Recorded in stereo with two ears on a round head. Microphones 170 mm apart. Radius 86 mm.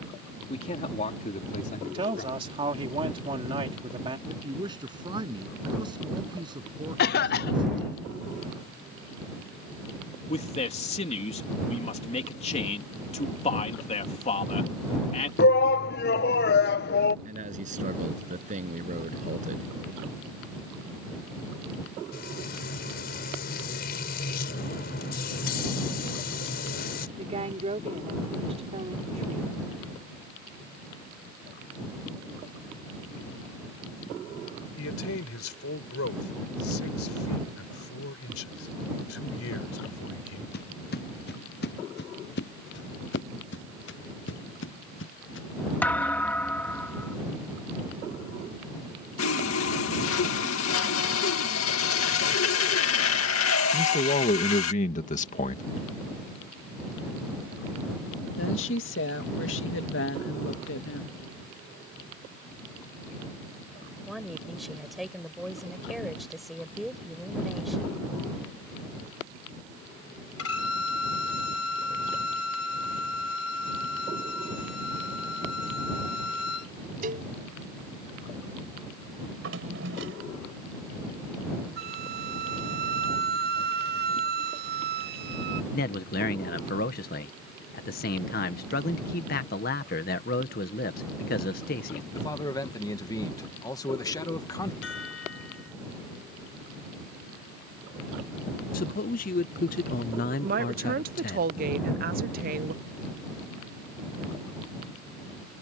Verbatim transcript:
We can't walk through the place. He tells us how he went one night with a bat. If you wish to fry me, put a small piece of pork. With their sinews, we must make a chain to bind their father. And, and as he struggled, the thing we rode halted. The gang drove here and finished felling the tree. He attained his full growth, six feet and four inches, two years before he came. Mister Waller intervened at this point. Then she sat where she had been and looked at him. One evening she had taken the boys in a carriage to see a big illumination. Ned was glaring at him ferociously, at the same time struggling to keep back the laughter that rose to his lips because of Stacy. The father of Anthony intervened, also with a shadow of confidence. Suppose you had put it on nine Might parts return to the ten. toll gate and ascertain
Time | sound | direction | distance
0.5 | a man speaking | 35° left (ahead or behind) | ?
1.8 | a man speaking | 25° right (ahead or behind) | ?
4.3 | a man speaking | 25° right (ahead or behind) | ?
7.0 | a cough | 55° left (ahead or behind) | ?
10.3 | a man speaking | 35° left (ahead or behind) | ?
15.4 | a shout | 60° left (ahead or behind) | ?
17.2 | a man speaking | 40° right (ahead or behind) | ?
22.1 | frying | 50° left (ahead or behind) | ?
27.2 | a woman speaking | 35° right (ahead or behind) | ?
34.8 | a man speaking | 80° left | ?
40.5 | footsteps | 55° left (ahead or behind) | ?
45.8 | a thud | 10° left (ahead or behind) | ?
49.2 | sawing | 90° left | ?
53.7 | a man speaking | 40° left (ahead or behind) | ?
58.4 | a woman speaking | 75° left (ahead or behind) | ?
64.0 | a woman speaking | centre (ahead or behind) | ?
70.4 | a violin | 85° left | ?
77.0 | a cowbell | 45° right (ahead or behind) | ?
79.3 | a drawer | 70° right (ahead or behind) | ?
81.8 | a flute | 55° right (ahead or behind) | ?
85.7 | a man speaking | 50° left (ahead or behind) | ?
92.1 | a man speaking | 20° left (ahead or behind) | ?
94.8 | a chime | 65° left (ahead or behind) | ?
98.7 | a man speaking | 45° left (ahead or behind) | ?
100.4 | a woman speaking | 50° right (ahead or behind) | ?